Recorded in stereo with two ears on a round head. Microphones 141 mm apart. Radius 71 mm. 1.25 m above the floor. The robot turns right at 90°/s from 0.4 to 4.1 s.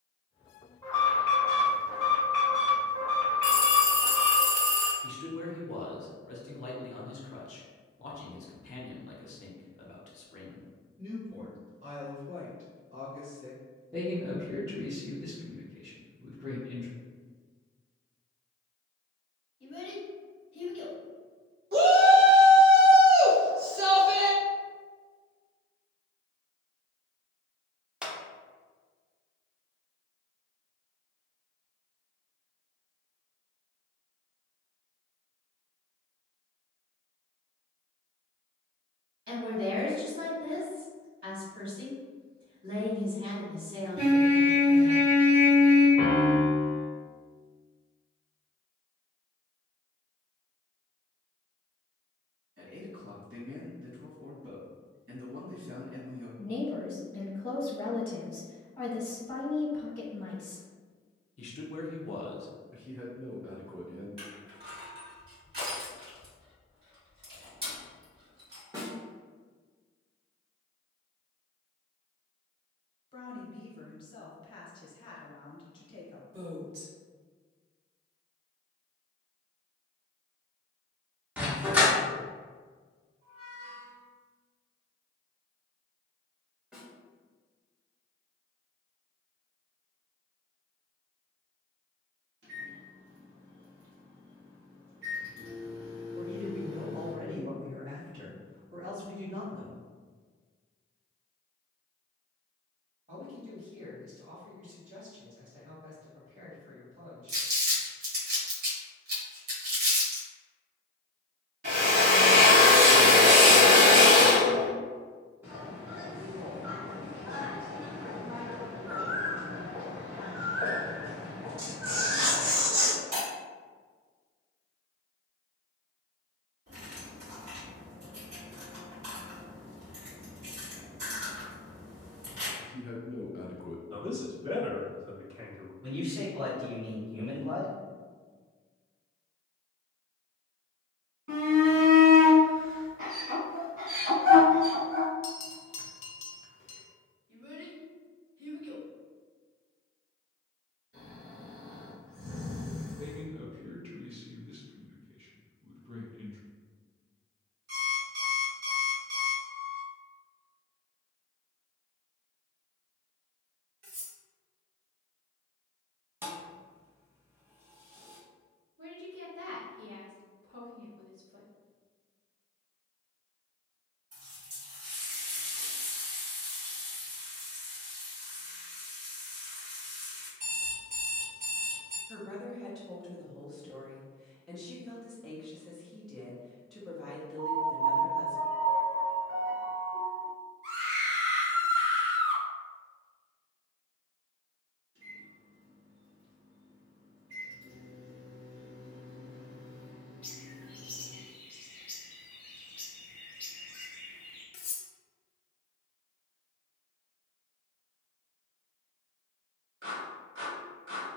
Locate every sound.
0.8 s an alarm: 20° left, 1.5 m; by 4.4 s 45° right, 1.5 m
3.4 s a phone ringing: 120° left, 0.6 m; by 4.9 s straight behind, 0.6 m
5.0 s a man speaking: 45° left (ahead or behind), 0.8 m
11.0 s a woman speaking: 40° right (ahead or behind), 1.3 m
13.9 s a man speaking: 20° right (ahead or behind), 0.9 m
19.6 s a child speaking: 35° left (ahead or behind), 1.2 m
21.7 s a shout: 65° right (ahead or behind), 1.1 m
28.0 s a clap: 5° right (ahead or behind), 0.6 m
39.3 s a woman speaking: 55° right (ahead or behind), 1.8 m
44.0 s a trumpet: 30° right (ahead or behind), 1.5 m
46.0 s a piano: 10° right (ahead or behind), 0.9 m
52.6 s a man speaking: 75° right (ahead or behind), 1.9 m
56.4 s a woman speaking: 30° left (ahead or behind), 1.1 m
61.4 s a man speaking: 45° left (ahead or behind), 0.6 m
62.7 s a man speaking: 10° right (ahead or behind), 0.9 m
64.2 s crushing: 40° right (ahead or behind), 1.9 m
68.7 s a snare drum: 20° right (ahead or behind), 0.9 m
73.1 s a woman speaking: 30° left (ahead or behind), 0.9 m
76.3 s a woman speaking: 70° right (ahead or behind), 1.7 m
81.4 s a dog barking: 10° right (ahead or behind), 0.8 m
83.2 s a squeak: 60° right (ahead or behind), 1.6 m
86.7 s a snare drum: 5° right (ahead or behind), 1.3 m
92.4 s a microwave: 75° right (ahead or behind), 1.2 m
96.2 s a man speaking: 50° right (ahead or behind), 1.8 m
103.1 s a man speaking: 45° right (ahead or behind), 1.7 m
107.3 s crumpling: 65° right (ahead or behind), 1.3 m
111.6 s a drill: 50° right (ahead or behind), 1.3 m
115.4 s a bird: 15° right (ahead or behind), 1.1 m
121.6 s tearing paper: 65° right (ahead or behind), 1.4 m
123.1 s breaking glass: 50° right (ahead or behind), 1.9 m
126.7 s cutlery clinking: 70° right (ahead or behind), 1.6 m
132.6 s a man speaking: 70° left (ahead or behind), 0.7 m
133.9 s a man speaking: 40° right (ahead or behind), 1.4 m
135.8 s a man speaking: 30° right (ahead or behind), 0.9 m
141.3 s a shout: 65° right (ahead or behind), 1.5 m
145.2 s a bell: 40° left (ahead or behind), 0.5 m
147.3 s a child speaking: 75° right (ahead or behind), 1.6 m
150.9 s snoring: 60° right (ahead or behind), 1.7 m
153.0 s a man speaking: 40° right (ahead or behind), 0.8 m
157.7 s an alarm clock: 75° right (ahead or behind), 1.6 m
159.4 s a squeak: 65° right (ahead or behind), 0.5 m
163.8 s cutlery clinking: 60° right (ahead or behind), 1.7 m
166.2 s a thud: 15° right (ahead or behind), 0.6 m
168.8 s a woman speaking: 75° right (ahead or behind), 1.4 m
174.1 s a running tap: 50° right (ahead or behind), 1.3 m
180.4 s an alarm clock: 65° right (ahead or behind), 1.6 m
182.1 s a woman speaking: centre (ahead or behind), 0.5 m
187.4 s a piano: 75° right (ahead or behind), 1.6 m
190.6 s a scream: 75° right (ahead or behind), 0.9 m
194.9 s a microwave: 80° right, 1.2 m
200.2 s a bird: 10° left (ahead or behind), 0.6 m
204.5 s cutlery clinking: 40° left (ahead or behind), 0.6 m
209.8 s a clap: 75° right (ahead or behind), 1.7 m